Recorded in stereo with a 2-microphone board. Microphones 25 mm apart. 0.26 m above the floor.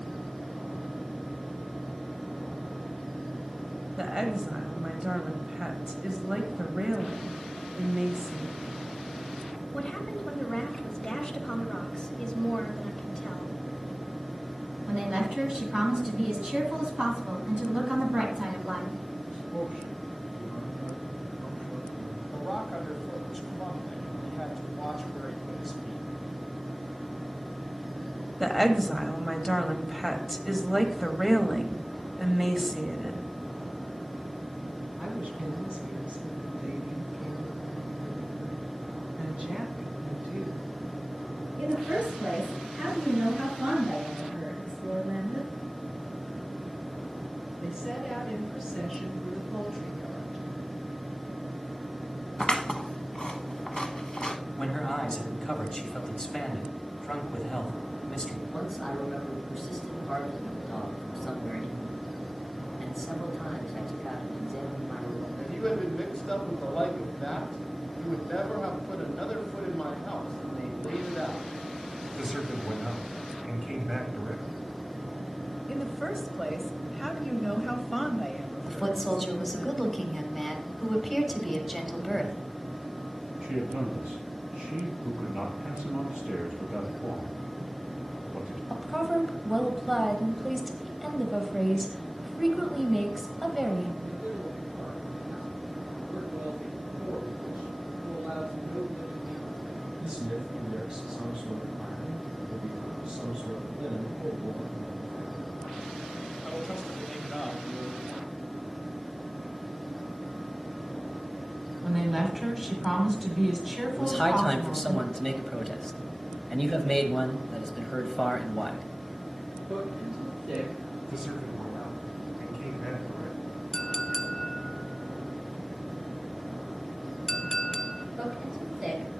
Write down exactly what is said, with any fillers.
The exile, my darling pet, is like the railing in Macy. What happened when the raft was dashed upon the rocks is more than I can tell. When they left her, she promised to be as cheerful as possible and to look on the bright side of life. The rock underfoot was crumbling, and we had to watch where he put his feet. The exile, my darling pet, is like the railing, emaciated. I wish Penn's here so that they can and chat with you too. In the first place, how do you know how fond I am of her, Miss Lord Lambeth? They set out in procession through the poultry yard. When her eyes had recovered, she felt expanded, drunk with health, mystery. Once I remember persistent barking of the dog from somewhere in England, and several times I took out and examined my room. If you had been mixed up with the like of that, you would never have put another foot in my house, and they laid it out. The serpent went out and came back directly. In the first place, how do you know how fond I am of her? The foot soldier was a good-looking young man who appeared to be of gentle birth. She had done this, she who could not pass him upstairs without a quarrel. A proverb well applied and placed at the end of a phrase frequently makes a variant. This myth predicts some sort of iron, some sort of linen, or wool. I will trust it to take it out. When they left her, she promised to be as cheerful as possible. It was high time for someone to make a protest, and you have made one that has been heard far and wide. Put into the thick. The serpent went out and came back directly. Broke into the thick.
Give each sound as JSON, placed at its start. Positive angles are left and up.
{"t": 4.0, "sound": "a woman speaking", "side_deg": -20, "distance_m": 1.0}
{"t": 9.7, "sound": "a woman speaking", "side_deg": 15, "distance_m": 1.0}
{"t": 14.9, "sound": "a woman speaking", "side_deg": -45, "distance_m": 2.5}
{"t": 19.2, "sound": "a man speaking", "side_deg": -65, "distance_m": 4.0}
{"t": 22.3, "sound": "a man speaking", "side_deg": 10, "distance_m": 1.7}
{"t": 28.4, "sound": "a woman speaking", "side_deg": 0, "distance_m": 1.0}
{"t": 35.0, "sound": "a woman speaking", "side_deg": -60, "distance_m": 2.5}
{"t": 41.6, "sound": "a woman speaking", "side_deg": -75, "distance_m": 5.0}
{"t": 47.6, "sound": "a woman speaking", "side_deg": -20, "distance_m": 3.5}
{"t": 52.4, "sound": "scissors", "side_deg": 35, "distance_m": 0.8}
{"t": 54.6, "sound": "a man speaking", "side_deg": 25, "distance_m": 1.5}
{"t": 58.5, "sound": "a man speaking", "side_deg": 5, "distance_m": 2.5}
{"t": 65.4, "sound": "a man speaking", "side_deg": 25, "distance_m": 1.7}
{"t": 72.1, "sound": "a man speaking", "side_deg": -20, "distance_m": 1.5}
{"t": 75.7, "sound": "a woman speaking", "side_deg": 5, "distance_m": 1.0}
{"t": 78.7, "sound": "a woman speaking", "side_deg": 5, "distance_m": 1.5}
{"t": 83.4, "sound": "a man speaking", "side_deg": -40, "distance_m": 5.5}
{"t": 88.7, "sound": "a woman speaking", "side_deg": 0, "distance_m": 1.1}
{"t": 94.0, "sound": "a man speaking", "side_deg": -75, "distance_m": 5.5}
{"t": 100.0, "sound": "a man speaking", "side_deg": -45, "distance_m": 1.6}
{"t": 106.5, "sound": "a man speaking", "side_deg": 0, "distance_m": 1.4}
{"t": 111.8, "sound": "a woman speaking", "side_deg": -5, "distance_m": 1.5}
{"t": 114.0, "sound": "a man speaking", "side_deg": 10, "distance_m": 1.0}
{"t": 119.7, "sound": "a woman speaking", "side_deg": -45, "distance_m": 4.0}
{"t": 121.1, "sound": "a man speaking", "side_deg": -20, "distance_m": 2.0}
{"t": 123.7, "sound": "a clink", "side_deg": 15, "distance_m": 0.5}
{"t": 128.2, "sound": "a woman speaking", "side_deg": -55, "distance_m": 4.5}